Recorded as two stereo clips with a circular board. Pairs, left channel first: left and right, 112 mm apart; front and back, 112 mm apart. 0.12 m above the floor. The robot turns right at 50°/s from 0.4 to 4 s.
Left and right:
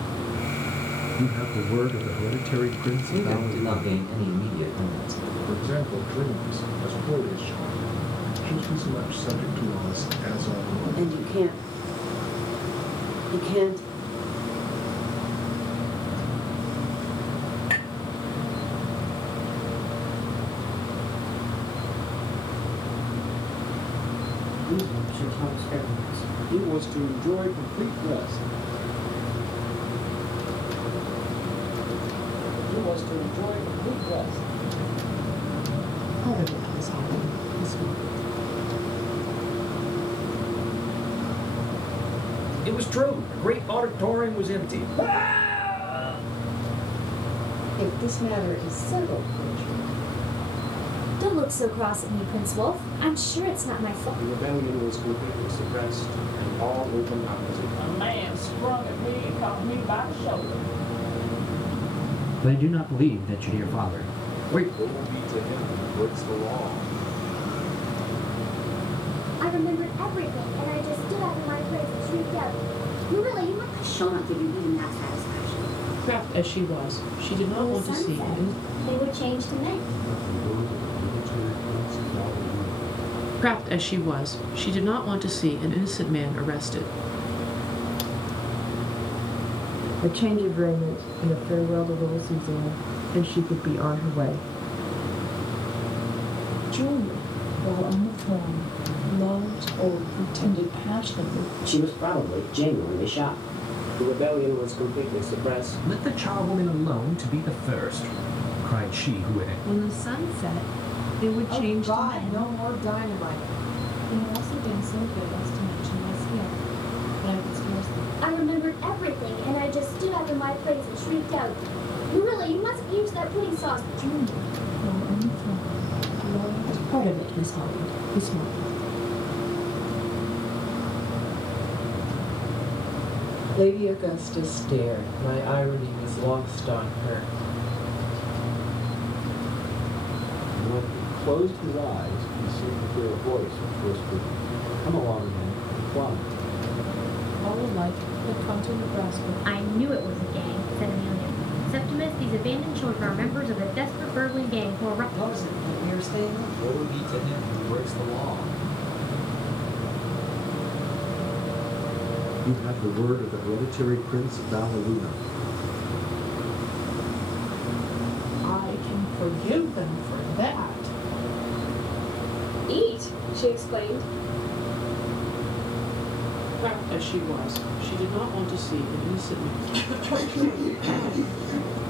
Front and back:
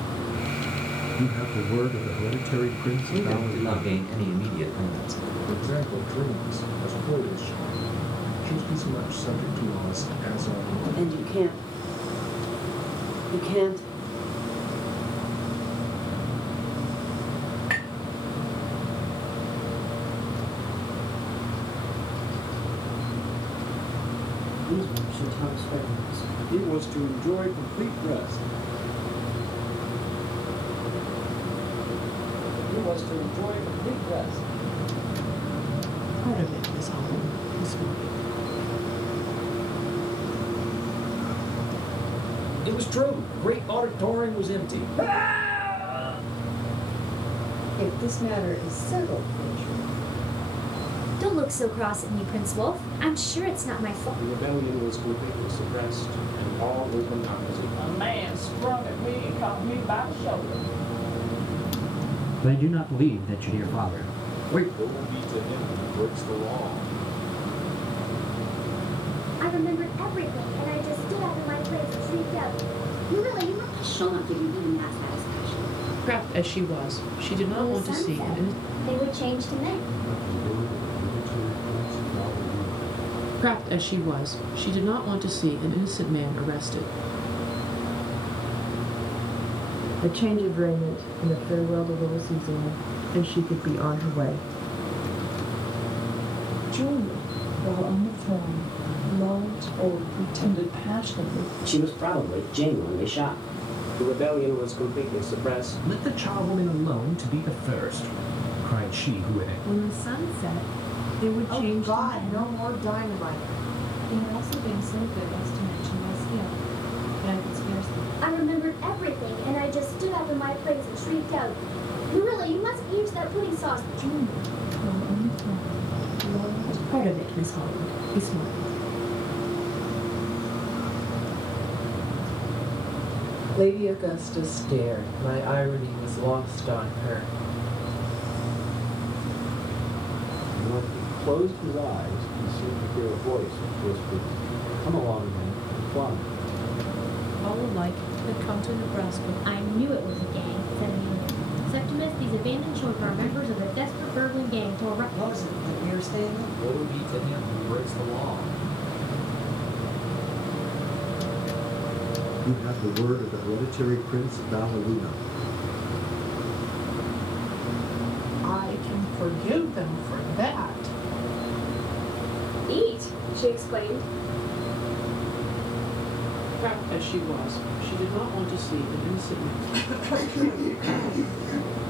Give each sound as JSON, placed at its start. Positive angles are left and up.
{"t": 1.2, "sound": "a man speaking", "azimuth_deg": -40, "distance_m": 1.2}
{"t": 3.1, "sound": "a man speaking", "azimuth_deg": -135, "distance_m": 3.0}
{"t": 5.5, "sound": "a man speaking", "azimuth_deg": -30, "distance_m": 1.5}
{"t": 11.0, "sound": "a woman speaking", "azimuth_deg": -100, "distance_m": 4.0}
{"t": 17.7, "sound": "tapping", "azimuth_deg": 100, "distance_m": 5.0}
{"t": 24.7, "sound": "a man speaking", "azimuth_deg": 160, "distance_m": 2.5}
{"t": 26.5, "sound": "a man speaking", "azimuth_deg": -60, "distance_m": 2.5}
{"t": 32.7, "sound": "a man speaking", "azimuth_deg": 105, "distance_m": 5.5}
{"t": 36.2, "sound": "a woman speaking", "azimuth_deg": -90, "distance_m": 1.2}
{"t": 42.6, "sound": "a man speaking", "azimuth_deg": 20, "distance_m": 2.0}
{"t": 45.0, "sound": "a scream", "azimuth_deg": 75, "distance_m": 5.0}
{"t": 47.8, "sound": "a woman speaking", "azimuth_deg": 70, "distance_m": 3.5}
{"t": 51.2, "sound": "a woman speaking", "azimuth_deg": -95, "distance_m": 2.5}
{"t": 54.2, "sound": "a man speaking", "azimuth_deg": -135, "distance_m": 2.5}
{"t": 57.8, "sound": "a woman speaking", "azimuth_deg": 85, "distance_m": 6.0}
{"t": 62.4, "sound": "a man speaking", "azimuth_deg": 45, "distance_m": 1.2}
{"t": 64.7, "sound": "a man speaking", "azimuth_deg": 145, "distance_m": 2.5}
{"t": 69.4, "sound": "a woman speaking", "azimuth_deg": -115, "distance_m": 1.8}
{"t": 73.7, "sound": "a woman speaking", "azimuth_deg": 145, "distance_m": 2.5}
{"t": 76.1, "sound": "a woman speaking", "azimuth_deg": 90, "distance_m": 1.9}
{"t": 77.5, "sound": "a woman speaking", "azimuth_deg": 100, "distance_m": 5.5}
{"t": 79.9, "sound": "a man speaking", "azimuth_deg": 75, "distance_m": 4.5}
{"t": 83.4, "sound": "a woman speaking", "azimuth_deg": 175, "distance_m": 1.3}
{"t": 90.0, "sound": "a woman speaking", "azimuth_deg": -125, "distance_m": 1.2}
{"t": 96.7, "sound": "a woman speaking", "azimuth_deg": 115, "distance_m": 4.5}
{"t": 101.6, "sound": "a man speaking", "azimuth_deg": 85, "distance_m": 3.0}
{"t": 104.0, "sound": "a man speaking", "azimuth_deg": -85, "distance_m": 5.0}
{"t": 105.8, "sound": "a man speaking", "azimuth_deg": -135, "distance_m": 1.2}
{"t": 109.7, "sound": "a woman speaking", "azimuth_deg": 15, "distance_m": 1.5}
{"t": 111.5, "sound": "a woman speaking", "azimuth_deg": 70, "distance_m": 3.5}
{"t": 114.1, "sound": "a woman speaking", "azimuth_deg": 95, "distance_m": 3.5}
{"t": 118.2, "sound": "a woman speaking", "azimuth_deg": 120, "distance_m": 3.5}
{"t": 124.0, "sound": "a woman speaking", "azimuth_deg": 135, "distance_m": 2.0}
{"t": 126.9, "sound": "a woman speaking", "azimuth_deg": 115, "distance_m": 2.0}
{"t": 133.6, "sound": "a woman speaking", "azimuth_deg": 110, "distance_m": 5.0}
{"t": 140.6, "sound": "a man speaking", "azimuth_deg": 105, "distance_m": 4.5}
{"t": 147.4, "sound": "a woman speaking", "azimuth_deg": -90, "distance_m": 1.6}
{"t": 149.4, "sound": "a woman speaking", "azimuth_deg": -160, "distance_m": 1.8}
{"t": 155.2, "sound": "a man speaking", "azimuth_deg": 125, "distance_m": 3.5}
{"t": 156.6, "sound": "a man speaking", "azimuth_deg": 75, "distance_m": 5.0}
{"t": 162.4, "sound": "a man speaking", "azimuth_deg": -125, "distance_m": 2.0}
{"t": 168.4, "sound": "a woman speaking", "azimuth_deg": 85, "distance_m": 5.5}
{"t": 172.7, "sound": "a woman speaking", "azimuth_deg": 75, "distance_m": 5.0}
{"t": 176.6, "sound": "a woman speaking", "azimuth_deg": -110, "distance_m": 3.5}
{"t": 179.6, "sound": "throat clearing", "azimuth_deg": -70, "distance_m": 5.0}